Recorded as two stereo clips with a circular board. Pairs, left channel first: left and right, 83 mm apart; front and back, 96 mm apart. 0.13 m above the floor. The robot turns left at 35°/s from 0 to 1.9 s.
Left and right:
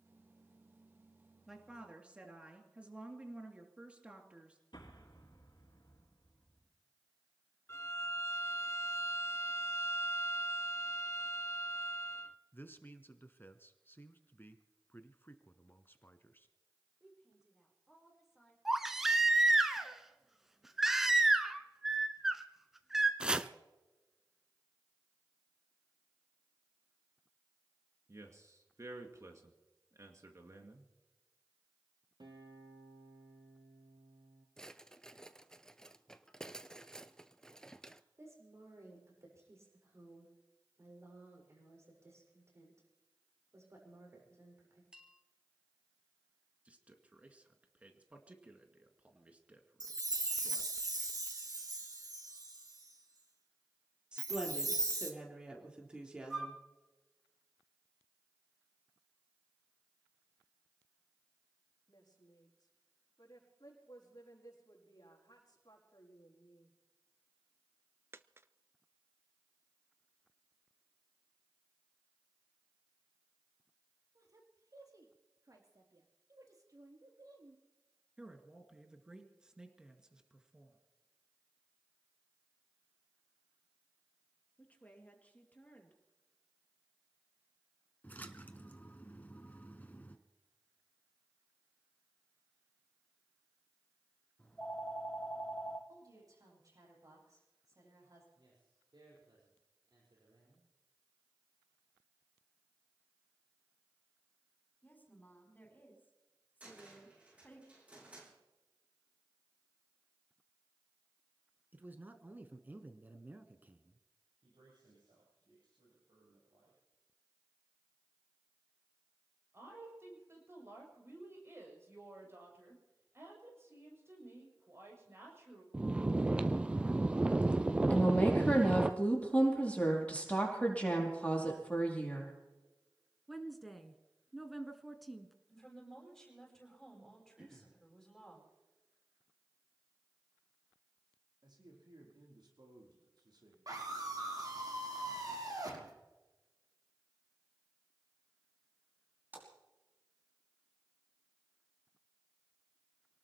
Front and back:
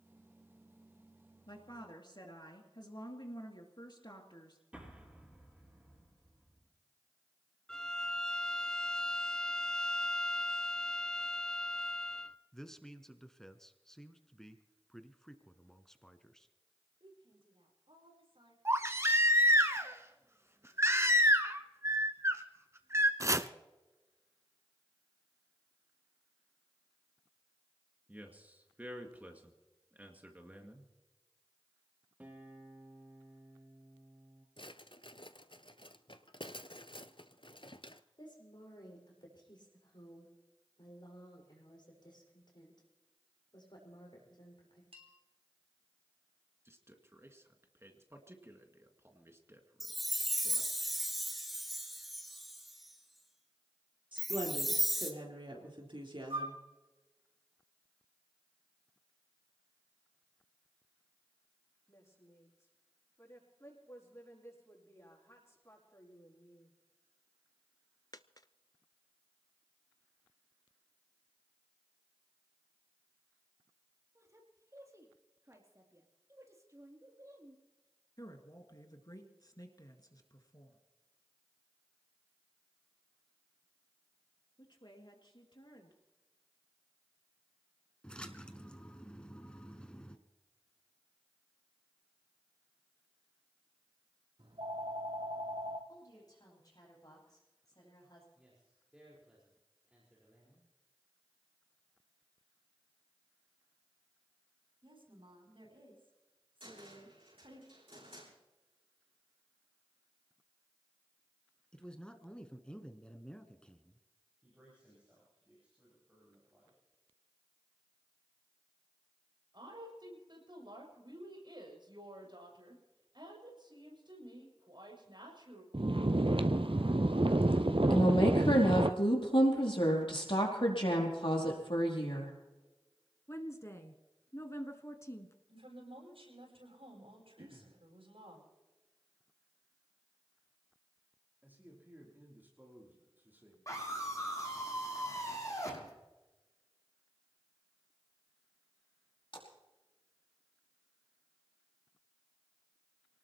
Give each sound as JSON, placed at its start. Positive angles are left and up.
{"t": 1.5, "sound": "a woman speaking", "azimuth_deg": -5, "distance_m": 3.0}
{"t": 4.7, "sound": "an explosion", "azimuth_deg": 105, "distance_m": 4.0}
{"t": 7.7, "sound": "a violin", "azimuth_deg": 80, "distance_m": 0.6}
{"t": 12.5, "sound": "a man speaking", "azimuth_deg": 80, "distance_m": 1.1}
{"t": 17.0, "sound": "a woman speaking", "azimuth_deg": -175, "distance_m": 7.5}
{"t": 18.6, "sound": "a baby crying", "azimuth_deg": -170, "distance_m": 1.2}
{"t": 23.2, "sound": "chopping", "azimuth_deg": -160, "distance_m": 0.6}
{"t": 28.1, "sound": "a man speaking", "azimuth_deg": -115, "distance_m": 2.5}
{"t": 32.2, "sound": "a guitar", "azimuth_deg": -110, "distance_m": 2.0}
{"t": 34.6, "sound": "a drawer", "azimuth_deg": 10, "distance_m": 0.7}
{"t": 38.2, "sound": "a woman speaking", "azimuth_deg": -35, "distance_m": 6.5}
{"t": 44.9, "sound": "a bell", "azimuth_deg": -170, "distance_m": 1.9}
{"t": 46.6, "sound": "a man speaking", "azimuth_deg": -145, "distance_m": 2.0}
{"t": 49.8, "sound": "a chime", "azimuth_deg": -90, "distance_m": 1.8}
{"t": 54.1, "sound": "a woman speaking", "azimuth_deg": -165, "distance_m": 3.5}
{"t": 56.3, "sound": "a flute", "azimuth_deg": -175, "distance_m": 3.5}
{"t": 61.9, "sound": "a woman speaking", "azimuth_deg": 55, "distance_m": 5.5}
{"t": 68.1, "sound": "a dropped coin", "azimuth_deg": -35, "distance_m": 0.5}
{"t": 74.2, "sound": "a woman speaking", "azimuth_deg": -125, "distance_m": 3.5}
{"t": 78.2, "sound": "a man speaking", "azimuth_deg": -15, "distance_m": 2.0}
{"t": 84.6, "sound": "a woman speaking", "azimuth_deg": 25, "distance_m": 3.0}
{"t": 88.0, "sound": "a splash", "azimuth_deg": 60, "distance_m": 1.1}
{"t": 94.4, "sound": "a phone ringing", "azimuth_deg": 170, "distance_m": 3.0}
{"t": 95.9, "sound": "a woman speaking", "azimuth_deg": -50, "distance_m": 10.0}
{"t": 98.3, "sound": "a man speaking", "azimuth_deg": -100, "distance_m": 5.5}
{"t": 104.8, "sound": "a woman speaking", "azimuth_deg": 160, "distance_m": 6.5}
{"t": 106.6, "sound": "a cupboard door", "azimuth_deg": -160, "distance_m": 5.0}
{"t": 111.7, "sound": "a man speaking", "azimuth_deg": -65, "distance_m": 1.3}
{"t": 114.4, "sound": "a man speaking", "azimuth_deg": -100, "distance_m": 9.0}
{"t": 119.5, "sound": "a woman speaking", "azimuth_deg": -145, "distance_m": 7.0}
{"t": 125.7, "sound": "snoring", "azimuth_deg": -165, "distance_m": 0.7}
{"t": 127.9, "sound": "a woman speaking", "azimuth_deg": 20, "distance_m": 4.5}
{"t": 133.3, "sound": "a woman speaking", "azimuth_deg": 0, "distance_m": 1.4}
{"t": 135.5, "sound": "a woman speaking", "azimuth_deg": 180, "distance_m": 10.0}
{"t": 137.4, "sound": "throat clearing", "azimuth_deg": -170, "distance_m": 3.0}
{"t": 141.4, "sound": "a man speaking", "azimuth_deg": -110, "distance_m": 5.0}
{"t": 143.7, "sound": "a scream", "azimuth_deg": -55, "distance_m": 5.5}
{"t": 149.3, "sound": "a splash", "azimuth_deg": -25, "distance_m": 4.5}